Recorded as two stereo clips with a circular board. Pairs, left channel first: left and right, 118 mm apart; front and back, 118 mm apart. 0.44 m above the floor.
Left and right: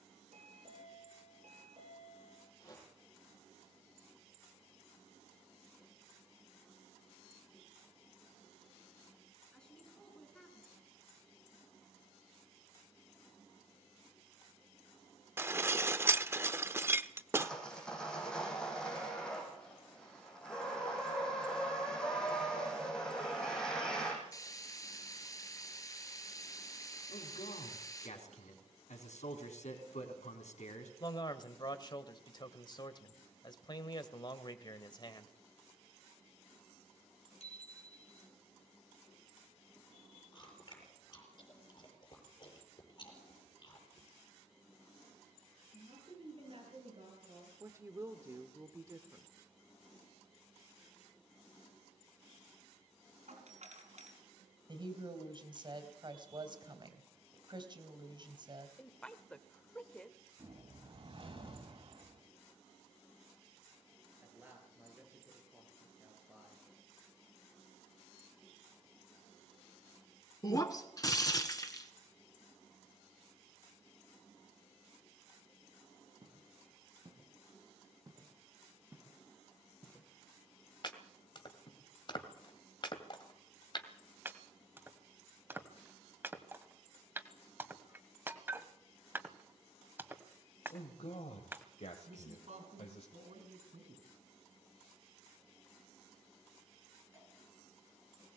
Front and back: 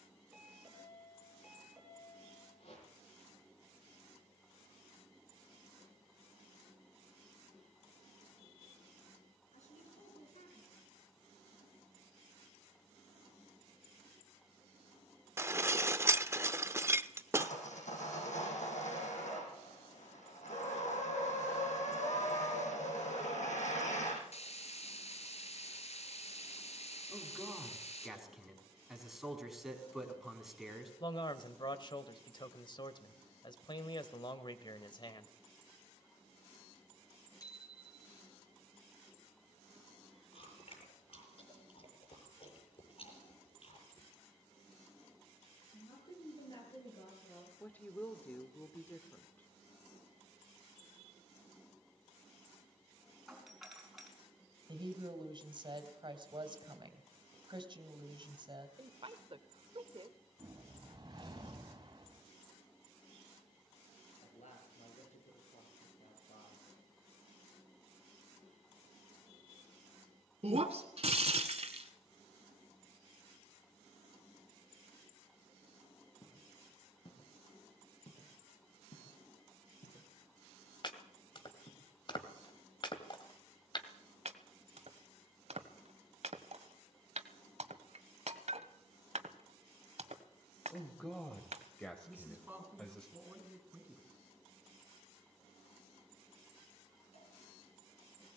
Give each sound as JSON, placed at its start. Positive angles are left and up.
{"t": 0.3, "sound": "a chime", "azimuth_deg": -100, "distance_m": 4.0}
{"t": 2.6, "sound": "a whoosh", "azimuth_deg": 30, "distance_m": 7.0}
{"t": 9.5, "sound": "a woman speaking", "azimuth_deg": 5, "distance_m": 5.5}
{"t": 15.4, "sound": "dishes clattering", "azimuth_deg": -140, "distance_m": 0.7}
{"t": 17.4, "sound": "sawing", "azimuth_deg": 5, "distance_m": 6.5}
{"t": 24.3, "sound": "frying", "azimuth_deg": 30, "distance_m": 2.5}
{"t": 27.1, "sound": "a man speaking", "azimuth_deg": 95, "distance_m": 4.0}
{"t": 31.0, "sound": "a man speaking", "azimuth_deg": 45, "distance_m": 1.5}
{"t": 37.4, "sound": "a bicycle bell", "azimuth_deg": 60, "distance_m": 3.5}
{"t": 40.3, "sound": "chewing", "azimuth_deg": 35, "distance_m": 7.5}
{"t": 45.7, "sound": "a woman speaking", "azimuth_deg": -50, "distance_m": 9.5}
{"t": 47.6, "sound": "a woman speaking", "azimuth_deg": -60, "distance_m": 1.3}
{"t": 53.3, "sound": "a doorbell", "azimuth_deg": -90, "distance_m": 5.5}
{"t": 54.7, "sound": "a woman speaking", "azimuth_deg": -135, "distance_m": 3.0}
{"t": 58.8, "sound": "a woman speaking", "azimuth_deg": 170, "distance_m": 1.3}
{"t": 60.4, "sound": "a whoosh", "azimuth_deg": -130, "distance_m": 2.5}
{"t": 64.2, "sound": "a man speaking", "azimuth_deg": -15, "distance_m": 6.5}
{"t": 70.4, "sound": "breaking glass", "azimuth_deg": 150, "distance_m": 1.6}
{"t": 76.2, "sound": "footsteps", "azimuth_deg": -55, "distance_m": 6.0}
{"t": 80.8, "sound": "chopping", "azimuth_deg": 45, "distance_m": 2.0}
{"t": 84.2, "sound": "chopping", "azimuth_deg": -160, "distance_m": 1.4}
{"t": 90.7, "sound": "a man speaking", "azimuth_deg": 80, "distance_m": 2.0}
{"t": 92.1, "sound": "a man speaking", "azimuth_deg": -105, "distance_m": 6.0}
{"t": 97.1, "sound": "dripping", "azimuth_deg": -20, "distance_m": 5.5}